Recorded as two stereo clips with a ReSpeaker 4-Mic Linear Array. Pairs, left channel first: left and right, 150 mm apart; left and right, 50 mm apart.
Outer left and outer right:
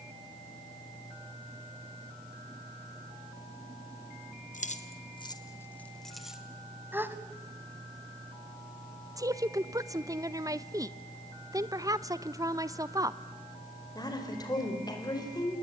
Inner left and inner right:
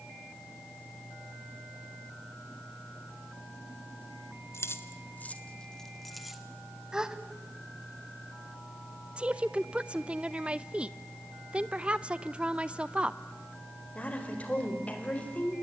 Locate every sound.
4.5 s keys jangling: 60° left (ahead or behind), 1.3 m; by 6.4 s 5° right (ahead or behind), 1.9 m
6.9 s a gasp: 15° right (ahead or behind), 1.1 m
9.2 s a woman speaking: 25° right (ahead or behind), 0.6 m
13.9 s a woman speaking: 25° left (ahead or behind), 4 m